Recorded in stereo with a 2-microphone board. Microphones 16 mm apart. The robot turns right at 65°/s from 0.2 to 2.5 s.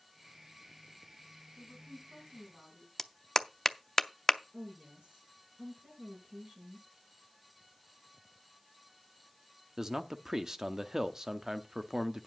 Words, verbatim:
They were consulting about it. Oh yes, on several occasions. Does not the priest on the hill sometimes perform the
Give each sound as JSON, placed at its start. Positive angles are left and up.
{"t": 1.6, "sound": "a woman speaking", "azimuth_deg": -150, "distance_m": 4.5}
{"t": 3.0, "sound": "a clap", "side_deg": 15, "distance_m": 0.5}
{"t": 4.5, "sound": "a woman speaking", "side_deg": -80, "distance_m": 7.0}
{"t": 9.8, "sound": "a man speaking", "side_deg": -30, "distance_m": 0.7}